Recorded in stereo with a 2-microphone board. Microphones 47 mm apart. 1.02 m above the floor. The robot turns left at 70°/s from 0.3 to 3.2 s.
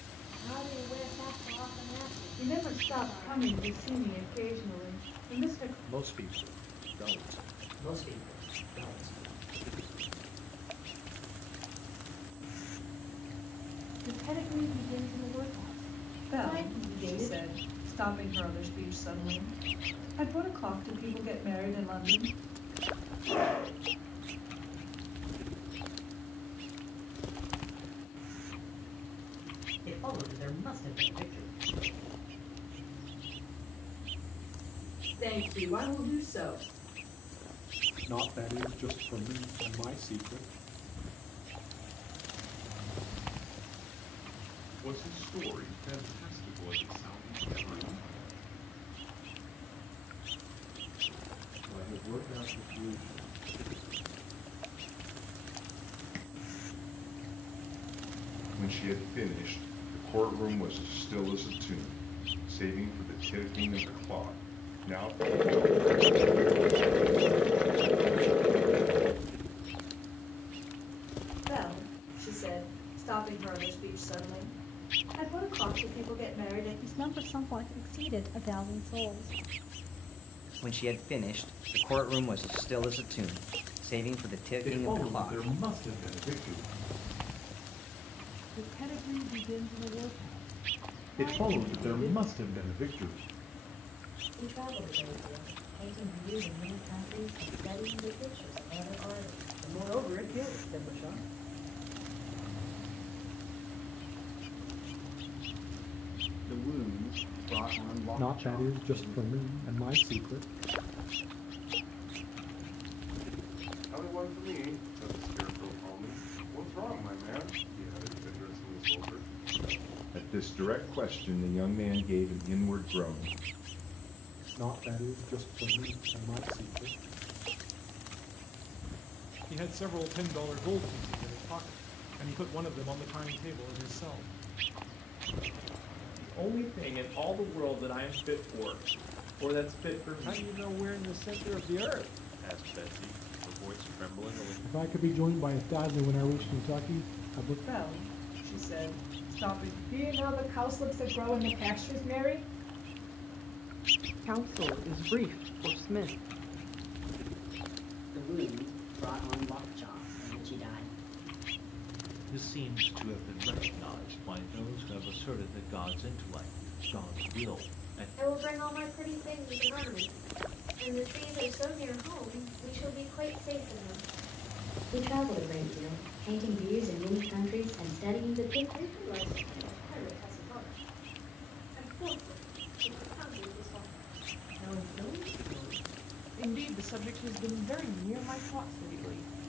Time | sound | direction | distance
0.4 | a woman speaking | 165° right | 2 m
2.4 | a woman speaking | 150° left | 2.5 m
5.9 | a man speaking | 45° right (ahead or behind) | 0.7 m
7.8 | a man speaking | 70° left (ahead or behind) | 4 m
14.1 | a woman speaking | 75° right (ahead or behind) | 2 m
16.3 | a woman speaking | 60° right (ahead or behind) | 2.5 m
23.3 | a scream | 50° left (ahead or behind) | 3 m
29.9 | a man speaking | 50° left (ahead or behind) | 4 m
35.2 | a woman speaking | 60° left (ahead or behind) | 3 m
38.1 | a man speaking | 25° left (ahead or behind) | 1.2 m
44.8 | a man speaking | 35° left (ahead or behind) | 2.5 m
51.7 | a man speaking | 75° left (ahead or behind) | 5.5 m
56.1 | tapping | 35° right (ahead or behind) | 0.9 m
58.6 | a man speaking | 35° right (ahead or behind) | 1.9 m
65.2 | boiling | 20° right (ahead or behind) | 0.8 m
71.5 | a woman speaking | 70° left (ahead or behind) | 5 m
76.8 | a woman speaking | 20° left (ahead or behind) | 0.7 m
80.6 | a man speaking | 30° left (ahead or behind) | 0.7 m
84.6 | a man speaking | 35° left (ahead or behind) | 3 m
88.6 | a woman speaking | 20° left (ahead or behind) | 0.9 m
91.2 | a man speaking | 65° right (ahead or behind) | 0.9 m
94.4 | a woman speaking | 20° left (ahead or behind) | 5 m
99.6 | a man speaking | 65° right (ahead or behind) | 1.6 m
106.5 | a man speaking | 30° left (ahead or behind) | 1.3 m
108.2 | a man speaking | 40° right (ahead or behind) | 0.6 m
113.9 | a man speaking | 5° left (ahead or behind) | 2.5 m
120.1 | a man speaking | 20° left (ahead or behind) | 0.8 m
124.5 | a man speaking | 65° right (ahead or behind) | 1.9 m
129.5 | a man speaking | 5° left (ahead or behind) | 0.7 m
136.2 | a man speaking | 75° left (ahead or behind) | 1.5 m
140.2 | a man speaking | 25° right (ahead or behind) | 0.6 m
144.6 | a man speaking | 65° left (ahead or behind) | 0.6 m
147.7 | a woman speaking | 65° left (ahead or behind) | 1.6 m
149.9 | a woman speaking | 40° right (ahead or behind) | 0.9 m
154.3 | a woman speaking | 35° right (ahead or behind) | 0.5 m
158.1 | a man speaking | 5° right (ahead or behind) | 2.5 m
162.3 | a man speaking | 35° left (ahead or behind) | 1.0 m
168.2 | a woman speaking | 30° left (ahead or behind) | 4.5 m
174.9 | a woman speaking | 10° right (ahead or behind) | 4 m
178.7 | a woman speaking | 70° left (ahead or behind) | 4 m
184.6 | a woman speaking | 40° left (ahead or behind) | 2.5 m
186.4 | a woman speaking | 15° left (ahead or behind) | 1.1 m